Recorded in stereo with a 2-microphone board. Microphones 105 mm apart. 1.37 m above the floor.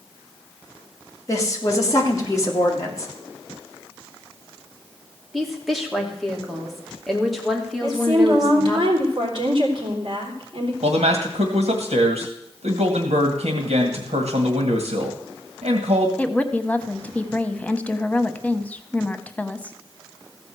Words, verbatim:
This was a second piece of ordnance. These fishwife vehicles, in which one feels it one knows not... It seemed a long time before Ginger came back, and be- While the master cook was upstairs, the golden bird came again to perch on the windowsill, and called... It would be lovely to be brave and do heroic things, remarked Phyllis.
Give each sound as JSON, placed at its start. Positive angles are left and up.
{"t": 1.3, "sound": "a woman speaking", "side_deg": 30, "distance_m": 2.5}
{"t": 5.3, "sound": "a woman speaking", "side_deg": 0, "distance_m": 2.5}
{"t": 7.8, "sound": "a woman speaking", "side_deg": -50, "distance_m": 3.5}
{"t": 10.8, "sound": "a man speaking", "side_deg": -80, "distance_m": 1.8}
{"t": 16.2, "sound": "a woman speaking", "side_deg": 15, "distance_m": 1.0}